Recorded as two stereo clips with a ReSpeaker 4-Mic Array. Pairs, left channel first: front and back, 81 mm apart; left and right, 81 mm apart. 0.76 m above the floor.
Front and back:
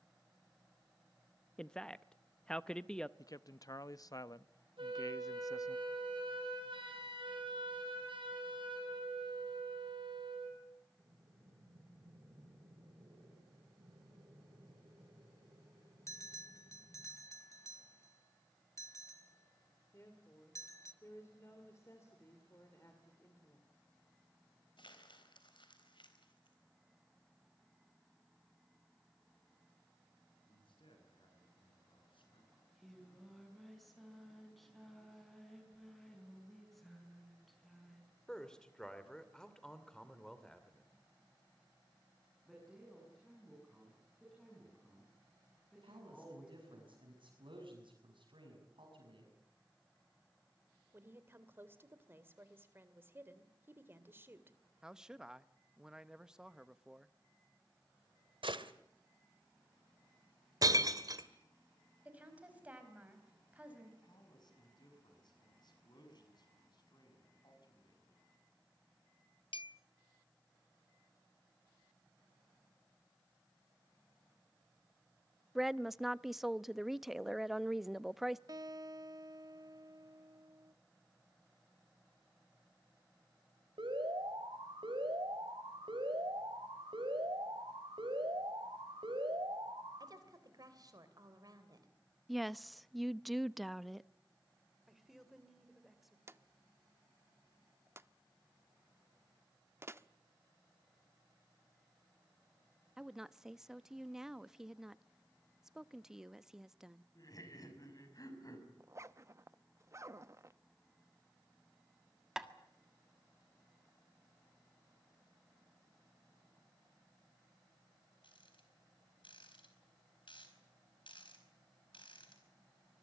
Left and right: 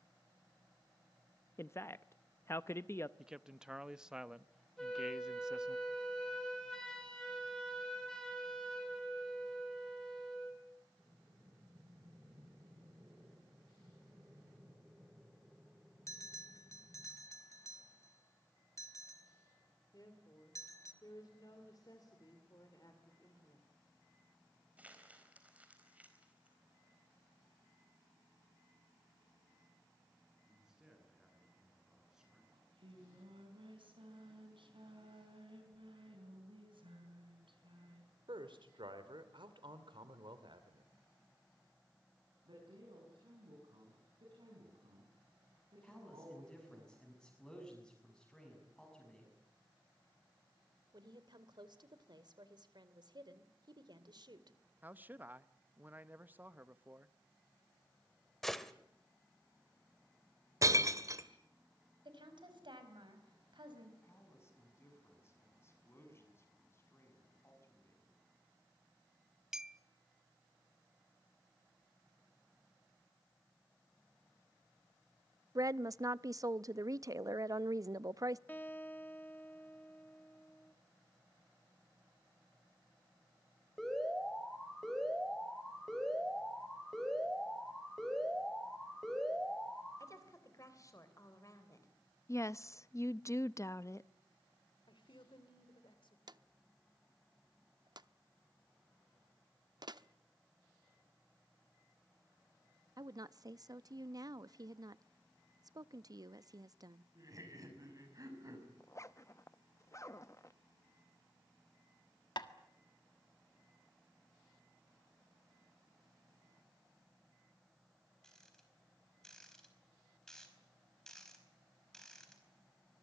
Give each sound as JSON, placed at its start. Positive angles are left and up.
{"t": 1.6, "sound": "a man speaking", "azimuth_deg": 70, "distance_m": 0.5}
{"t": 3.2, "sound": "a man speaking", "azimuth_deg": -10, "distance_m": 0.5}
{"t": 4.8, "sound": "a flute", "azimuth_deg": 175, "distance_m": 6.0}
{"t": 11.0, "sound": "breathing", "azimuth_deg": -160, "distance_m": 3.5}
{"t": 16.1, "sound": "a bell", "azimuth_deg": 45, "distance_m": 1.5}
{"t": 19.9, "sound": "a woman speaking", "azimuth_deg": 55, "distance_m": 3.0}
{"t": 24.8, "sound": "crumpling", "azimuth_deg": -15, "distance_m": 4.0}
{"t": 30.4, "sound": "a man speaking", "azimuth_deg": -5, "distance_m": 8.5}
{"t": 32.5, "sound": "singing", "azimuth_deg": -90, "distance_m": 4.5}
{"t": 38.3, "sound": "a man speaking", "azimuth_deg": -85, "distance_m": 2.5}
{"t": 42.5, "sound": "a woman speaking", "azimuth_deg": -90, "distance_m": 7.5}
{"t": 45.8, "sound": "a man speaking", "azimuth_deg": 170, "distance_m": 6.0}
{"t": 50.9, "sound": "a woman speaking", "azimuth_deg": -120, "distance_m": 2.0}
{"t": 54.8, "sound": "a man speaking", "azimuth_deg": -110, "distance_m": 0.8}
{"t": 58.4, "sound": "a gunshot", "azimuth_deg": 175, "distance_m": 1.2}
{"t": 60.6, "sound": "breaking glass", "azimuth_deg": -140, "distance_m": 1.7}
{"t": 62.0, "sound": "a woman speaking", "azimuth_deg": -110, "distance_m": 5.0}
{"t": 64.0, "sound": "a man speaking", "azimuth_deg": 30, "distance_m": 6.5}
{"t": 69.5, "sound": "a clink", "azimuth_deg": -5, "distance_m": 0.8}
{"t": 75.5, "sound": "a woman speaking", "azimuth_deg": -95, "distance_m": 0.6}
{"t": 78.5, "sound": "a guitar", "azimuth_deg": 155, "distance_m": 1.3}
{"t": 83.8, "sound": "an alarm", "azimuth_deg": 175, "distance_m": 5.0}
{"t": 90.0, "sound": "a woman speaking", "azimuth_deg": 140, "distance_m": 3.0}
{"t": 92.3, "sound": "a woman speaking", "azimuth_deg": 90, "distance_m": 0.6}
{"t": 94.9, "sound": "a woman speaking", "azimuth_deg": 90, "distance_m": 3.0}
{"t": 96.3, "sound": "a drawer", "azimuth_deg": -120, "distance_m": 0.6}
{"t": 103.0, "sound": "a woman speaking", "azimuth_deg": -100, "distance_m": 0.6}
{"t": 107.2, "sound": "laughter", "azimuth_deg": -45, "distance_m": 6.0}
{"t": 108.8, "sound": "a zipper", "azimuth_deg": 135, "distance_m": 0.7}
{"t": 112.4, "sound": "tapping", "azimuth_deg": 95, "distance_m": 1.6}
{"t": 118.2, "sound": "a rattle", "azimuth_deg": 5, "distance_m": 4.5}